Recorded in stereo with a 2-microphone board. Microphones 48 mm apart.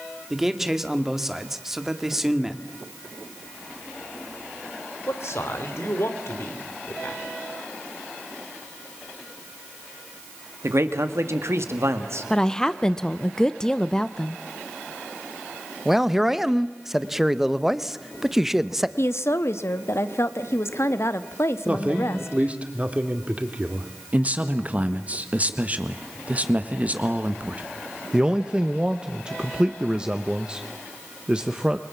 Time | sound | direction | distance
0.3 | a man speaking | 10° right (ahead or behind) | 1.7 m
5.1 | a man speaking | 60° left (ahead or behind) | 3 m
10.6 | a man speaking | 70° right (ahead or behind) | 1.8 m
12.3 | a woman speaking | 10° left (ahead or behind) | 0.7 m
15.8 | a man speaking | 5° right (ahead or behind) | 0.9 m
19.0 | a woman speaking | 65° left (ahead or behind) | 1.2 m
21.6 | a man speaking | 25° right (ahead or behind) | 2 m
24.1 | a man speaking | 30° right (ahead or behind) | 1.6 m
28.1 | a man speaking | 20° right (ahead or behind) | 0.9 m